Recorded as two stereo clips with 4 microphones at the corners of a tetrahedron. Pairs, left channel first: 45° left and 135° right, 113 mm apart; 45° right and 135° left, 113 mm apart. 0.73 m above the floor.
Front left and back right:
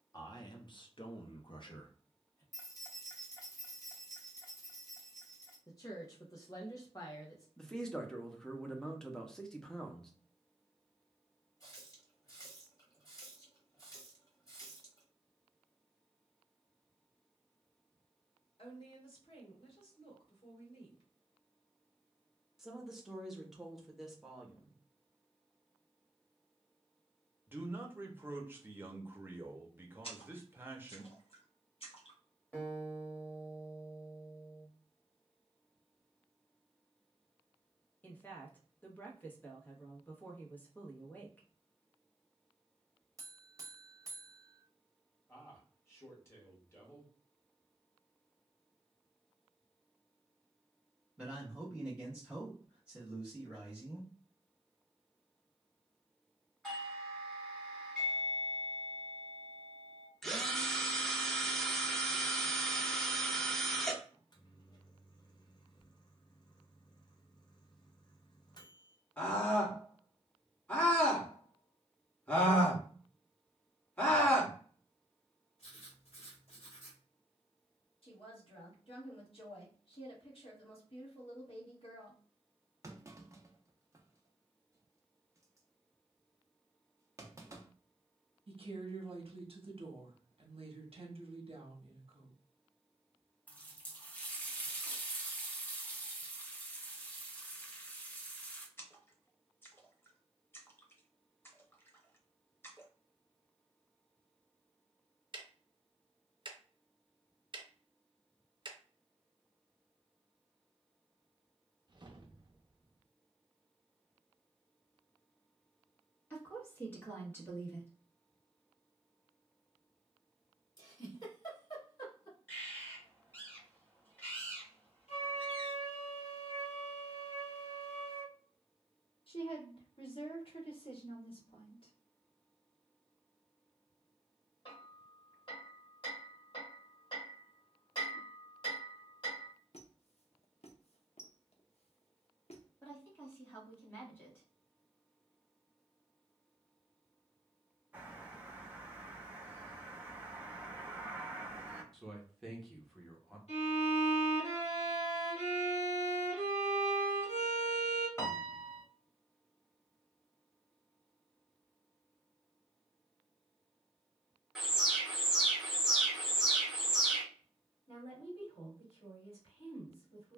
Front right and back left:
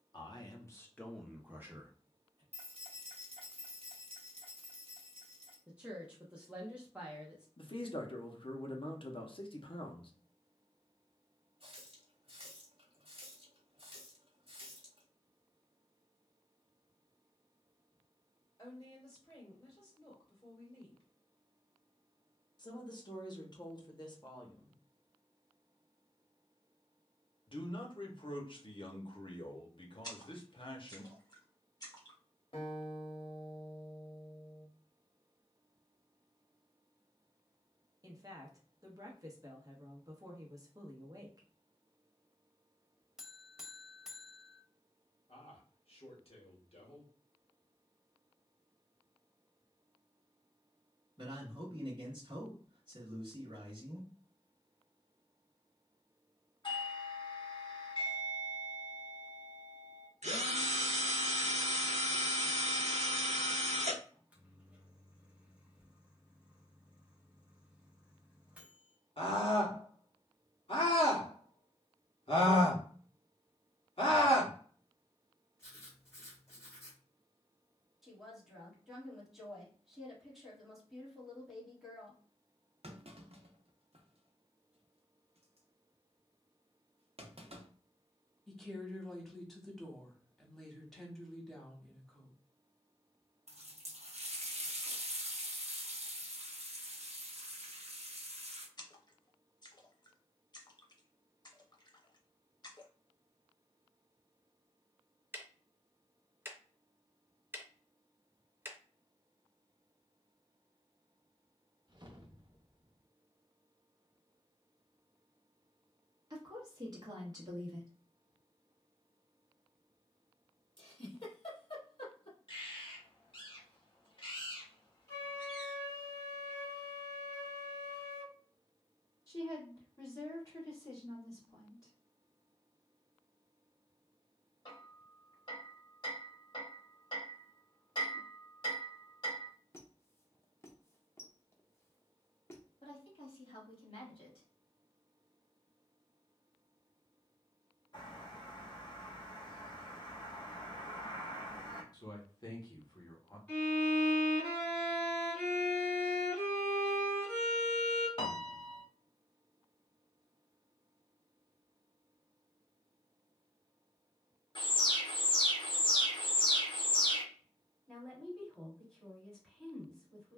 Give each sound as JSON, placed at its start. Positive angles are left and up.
{"t": 0.1, "sound": "a man speaking", "azimuth_deg": -5, "distance_m": 0.8}
{"t": 2.5, "sound": "keys jangling", "azimuth_deg": 105, "distance_m": 0.8}
{"t": 5.7, "sound": "a woman speaking", "azimuth_deg": 70, "distance_m": 0.6}
{"t": 7.6, "sound": "a man speaking", "azimuth_deg": -40, "distance_m": 0.6}
{"t": 11.6, "sound": "a running tap", "azimuth_deg": 105, "distance_m": 1.1}
{"t": 18.6, "sound": "a woman speaking", "azimuth_deg": 15, "distance_m": 1.9}
{"t": 22.6, "sound": "a woman speaking", "azimuth_deg": -50, "distance_m": 0.9}
{"t": 27.5, "sound": "a man speaking", "azimuth_deg": -65, "distance_m": 0.7}
{"t": 30.0, "sound": "a splash", "azimuth_deg": 10, "distance_m": 1.0}
{"t": 32.5, "sound": "a guitar", "azimuth_deg": -30, "distance_m": 1.3}
{"t": 38.0, "sound": "a woman speaking", "azimuth_deg": 110, "distance_m": 0.8}
{"t": 43.2, "sound": "a buzzer", "azimuth_deg": -140, "distance_m": 0.5}
{"t": 45.3, "sound": "a man speaking", "azimuth_deg": -20, "distance_m": 1.5}
{"t": 51.2, "sound": "a man speaking", "azimuth_deg": 150, "distance_m": 1.0}
{"t": 56.6, "sound": "a doorbell", "azimuth_deg": -35, "distance_m": 1.7}
{"t": 60.2, "sound": "a drill", "azimuth_deg": 130, "distance_m": 0.5}
{"t": 64.1, "sound": "a microwave", "azimuth_deg": 65, "distance_m": 0.6}
{"t": 69.2, "sound": "a scream", "azimuth_deg": -25, "distance_m": 1.9}
{"t": 75.6, "sound": "writing", "azimuth_deg": 20, "distance_m": 1.6}
{"t": 78.0, "sound": "a woman speaking", "azimuth_deg": 50, "distance_m": 1.5}
{"t": 82.8, "sound": "a clunk", "azimuth_deg": 160, "distance_m": 0.6}
{"t": 88.5, "sound": "a woman speaking", "azimuth_deg": -135, "distance_m": 1.0}
{"t": 93.5, "sound": "a running tap", "azimuth_deg": 120, "distance_m": 0.6}
{"t": 98.8, "sound": "a splash", "azimuth_deg": -15, "distance_m": 0.6}
{"t": 105.3, "sound": "ticking", "azimuth_deg": -155, "distance_m": 0.5}
{"t": 111.9, "sound": "a whoosh", "azimuth_deg": 180, "distance_m": 0.5}
{"t": 116.3, "sound": "a woman speaking", "azimuth_deg": 110, "distance_m": 1.0}
{"t": 120.8, "sound": "a giggle", "azimuth_deg": -5, "distance_m": 1.7}
{"t": 122.5, "sound": "a bird", "azimuth_deg": -25, "distance_m": 1.2}
{"t": 125.1, "sound": "a flute", "azimuth_deg": 15, "distance_m": 1.4}
{"t": 129.3, "sound": "a woman speaking", "azimuth_deg": 10, "distance_m": 1.7}
{"t": 134.7, "sound": "hammering", "azimuth_deg": 0, "distance_m": 1.5}
{"t": 139.7, "sound": "a squeak", "azimuth_deg": 25, "distance_m": 0.6}
{"t": 142.8, "sound": "a woman speaking", "azimuth_deg": -25, "distance_m": 1.6}
{"t": 147.9, "sound": "a bird", "azimuth_deg": -65, "distance_m": 0.7}
{"t": 151.9, "sound": "a man speaking", "azimuth_deg": -40, "distance_m": 0.9}
{"t": 153.5, "sound": "a violin", "azimuth_deg": 30, "distance_m": 1.9}
{"t": 158.2, "sound": "a piano", "azimuth_deg": -15, "distance_m": 0.8}
{"t": 164.6, "sound": "an alarm", "azimuth_deg": -50, "distance_m": 0.8}
{"t": 167.9, "sound": "a woman speaking", "azimuth_deg": 40, "distance_m": 1.8}